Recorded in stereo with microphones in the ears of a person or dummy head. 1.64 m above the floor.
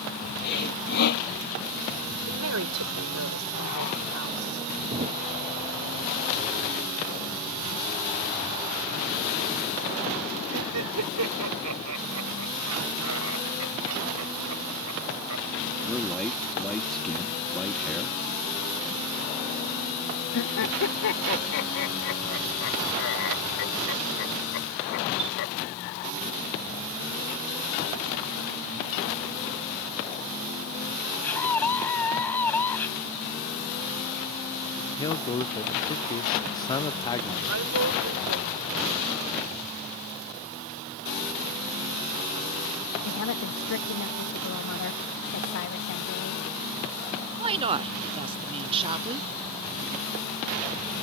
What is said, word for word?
Mary took me those house. Her light, light skin, light hair. Hail goes by the fifty, son of Hagar. I haven't been strict enough with the girl mother, said Cyrus angrily. Why not? Asked the man sharply.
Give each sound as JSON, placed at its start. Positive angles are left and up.
{"t": 0.4, "sound": "sawing", "side_deg": 55}
{"t": 2.3, "sound": "a woman speaking", "side_deg": -85}
{"t": 4.9, "sound": "a thud", "side_deg": -40}
{"t": 10.5, "sound": "laughter", "side_deg": -85}
{"t": 15.8, "sound": "a man speaking", "side_deg": 5}
{"t": 20.3, "sound": "laughter", "side_deg": 65}
{"t": 25.2, "sound": "a chime", "side_deg": -65}
{"t": 31.2, "sound": "a scream", "side_deg": 5}
{"t": 34.8, "sound": "a man speaking", "side_deg": 20}
{"t": 37.5, "sound": "a woman speaking", "side_deg": -80}
{"t": 43.0, "sound": "a woman speaking", "side_deg": 80}
{"t": 47.4, "sound": "a woman speaking", "side_deg": -25}